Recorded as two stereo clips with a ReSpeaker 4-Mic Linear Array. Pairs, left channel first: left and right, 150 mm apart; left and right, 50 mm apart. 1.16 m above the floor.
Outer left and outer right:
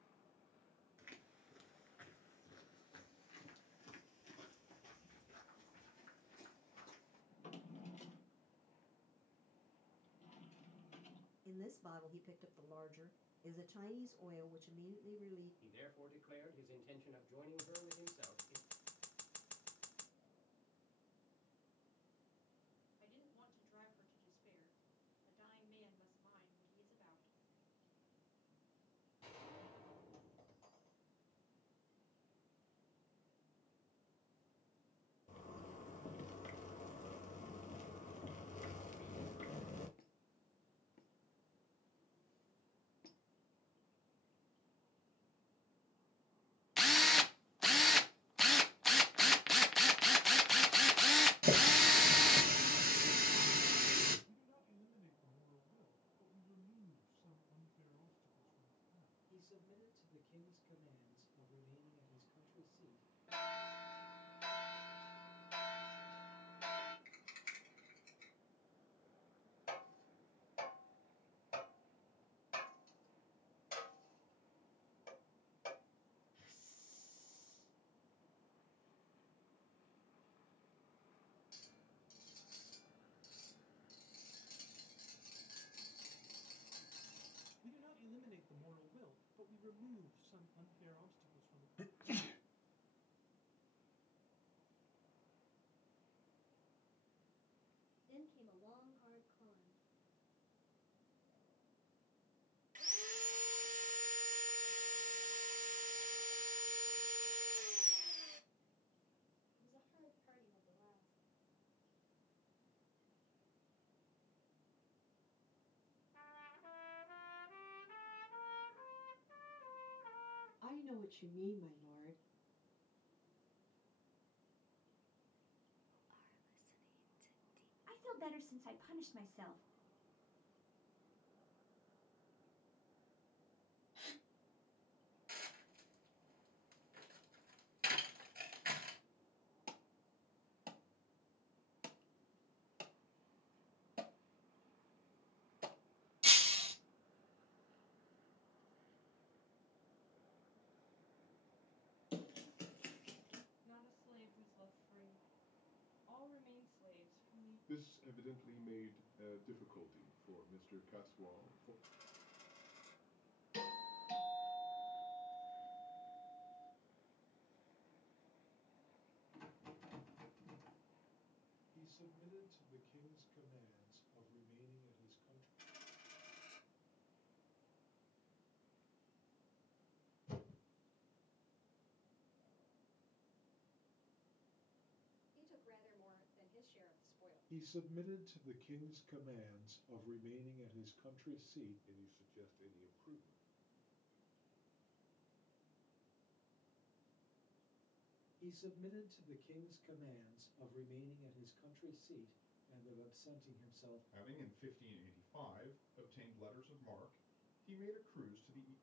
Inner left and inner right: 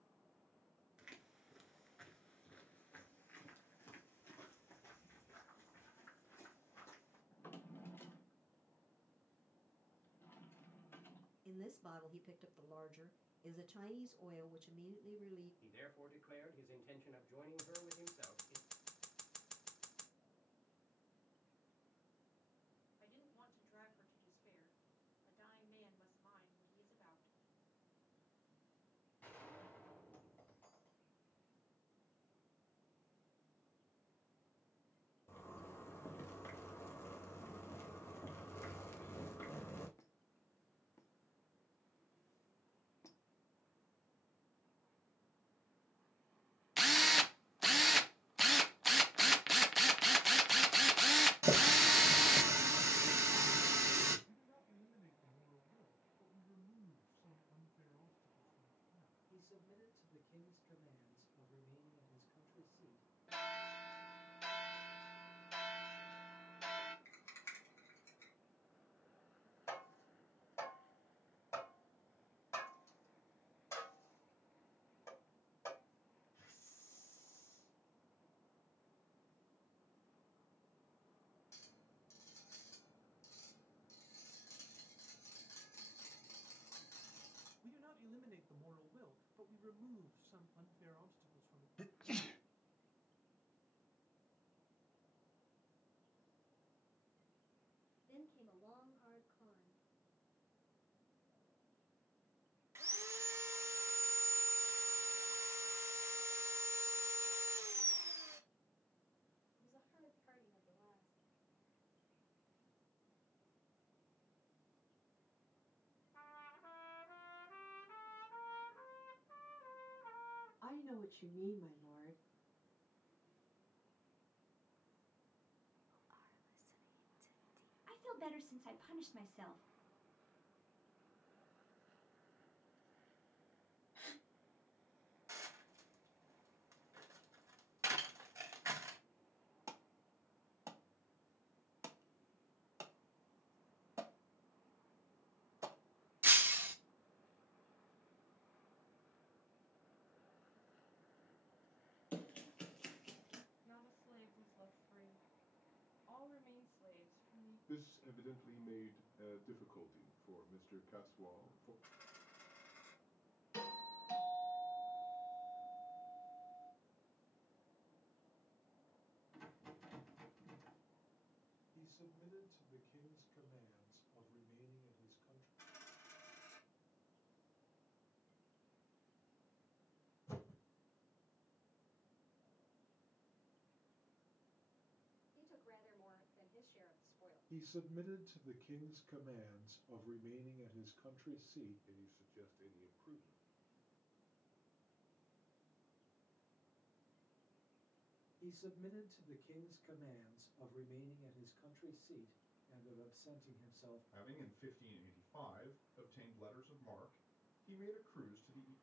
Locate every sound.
1.0 s footsteps: 15° right (ahead or behind), 1.2 m; by 7.2 s 70° left (ahead or behind), 3.5 m
7.3 s a drawer: 50° left (ahead or behind), 0.7 m
11.4 s a woman speaking: 20° right (ahead or behind), 0.8 m
15.6 s a man speaking: 50° left (ahead or behind), 2.5 m
17.6 s scissors: 10° left (ahead or behind), 0.7 m
23.0 s a woman speaking: 70° left (ahead or behind), 3 m
29.2 s a gunshot: 40° left (ahead or behind), 2.5 m
35.3 s a zipper: 55° left (ahead or behind), 0.8 m
40.0 s a squeak: 80° left, 0.6 m
46.8 s a drill: centre (ahead or behind), 0.6 m
51.4 s a running tap: 75° right (ahead or behind), 0.9 m
54.3 s a man speaking: 45° left (ahead or behind), 3 m
59.3 s a man speaking: 60° left (ahead or behind), 2.5 m
63.3 s a bell: 10° left (ahead or behind), 1.6 m
67.0 s a rattle: 65° left (ahead or behind), 1.9 m
69.7 s tapping: 75° left (ahead or behind), 3.5 m
76.3 s a hiss: 70° left (ahead or behind), 2.5 m
81.5 s a clink: 70° left (ahead or behind), 1.4 m
87.6 s a man speaking: 50° right (ahead or behind), 0.9 m
91.8 s a sneeze: 15° left (ahead or behind), 0.7 m
98.1 s a woman speaking: 50° left (ahead or behind), 2 m
102.8 s sawing: 60° right (ahead or behind), 0.5 m
109.6 s a woman speaking: 85° left, 3.5 m
116.1 s a trumpet: 60° left (ahead or behind), 3 m
120.6 s a woman speaking: 65° left (ahead or behind), 2.5 m
125.9 s whispering: 65° right (ahead or behind), 0.6 m
127.9 s a woman speaking: 20° right (ahead or behind), 1.2 m
133.9 s a gasp: 40° left (ahead or behind), 1.7 m
135.3 s dishes clattering: 80° right, 0.7 m
139.7 s an alarm: 75° right (ahead or behind), 0.7 m
146.2 s breaking glass: 40° right (ahead or behind), 0.5 m
152.1 s running footsteps: 35° left (ahead or behind), 1.4 m; by 153.4 s 15° right (ahead or behind), 1.2 m
153.6 s a woman speaking: 75° left (ahead or behind), 1.9 m
157.7 s a man speaking: 75° left (ahead or behind), 1.6 m
161.8 s a dropped coin: 40° left (ahead or behind), 2.5 m
163.5 s a doorbell: 65° left (ahead or behind), 2.5 m
169.3 s a rattle: centre (ahead or behind), 1.7 m
171.7 s a man speaking: 80° left, 3.5 m
175.6 s a dropped coin: 75° left (ahead or behind), 2.0 m
180.3 s a whoosh: 80° left, 3 m
185.3 s a woman speaking: 75° left (ahead or behind), 2 m
187.5 s a man speaking: 50° right (ahead or behind), 0.9 m
191.9 s a man speaking: 55° right (ahead or behind), 1.3 m
198.4 s a man speaking: 85° left, 2.5 m
204.1 s a man speaking: 70° left (ahead or behind), 2.5 m